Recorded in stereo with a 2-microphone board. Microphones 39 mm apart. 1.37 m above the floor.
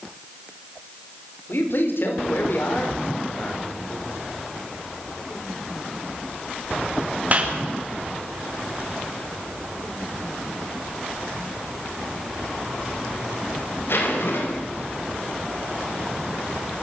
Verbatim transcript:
Will you please tell me where we are?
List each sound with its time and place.
1.5 s a man speaking: 65° left (ahead or behind), 5 m
7.3 s a clap: 40° right (ahead or behind), 3 m
13.9 s a zipper: 70° left (ahead or behind), 5 m